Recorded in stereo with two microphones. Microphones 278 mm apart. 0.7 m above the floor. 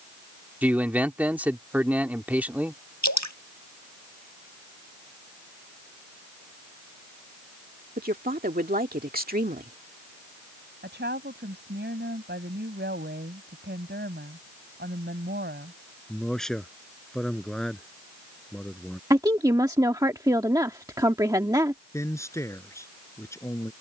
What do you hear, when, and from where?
0.6 s a man speaking: 5° right (ahead or behind)
3.0 s dripping: 80° left
8.0 s a woman speaking: 30° right (ahead or behind)
10.8 s a woman speaking: 40° right (ahead or behind)
16.1 s a man speaking: centre (ahead or behind)
19.1 s a woman speaking: 15° right (ahead or behind)
21.9 s a man speaking: 10° left (ahead or behind)